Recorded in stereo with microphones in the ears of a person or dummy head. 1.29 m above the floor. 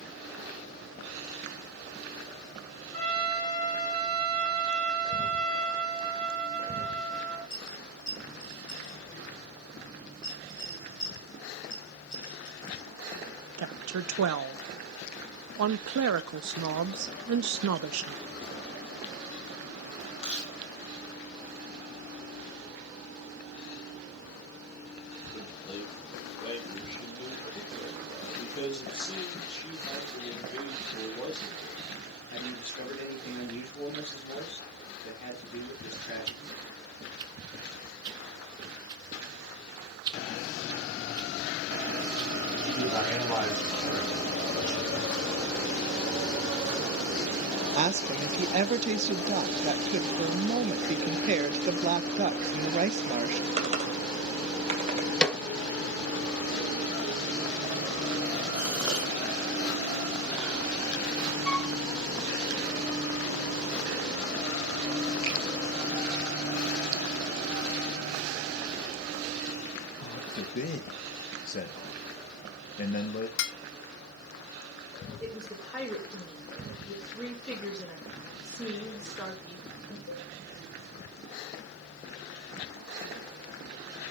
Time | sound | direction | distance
2.9 | a trumpet | 20° left (ahead or behind) | 9 m
7.5 | a dropped coin | 25° left (ahead or behind) | 6.5 m
13.6 | a woman speaking | 75° right (ahead or behind) | 0.6 m
20.2 | chewing | 30° left (ahead or behind) | 9 m
25.3 | a man speaking | 25° left (ahead or behind) | 4 m
32.3 | a man speaking | 50° left (ahead or behind) | 8 m
36.3 | a whoosh | 20° right (ahead or behind) | 0.8 m
42.6 | a man speaking | 10° left (ahead or behind) | 9.5 m
47.8 | a woman speaking | 40° right (ahead or behind) | 1.0 m
53.6 | typing on a keyboard | 30° right (ahead or behind) | 1.7 m
55.2 | a snare drum | 5° left (ahead or behind) | 1.0 m
58.5 | a gasp | 5° left (ahead or behind) | 6.5 m
61.5 | a flute | 5° left (ahead or behind) | 0.9 m
65.2 | a finger snap | 30° left (ahead or behind) | 8.5 m
70.0 | a man speaking | 45° left (ahead or behind) | 1.4 m
73.4 | dishes clattering | 70° left (ahead or behind) | 1.2 m
75.2 | a woman speaking | 5° left (ahead or behind) | 5 m
80.1 | a cowbell | 80° left | 4 m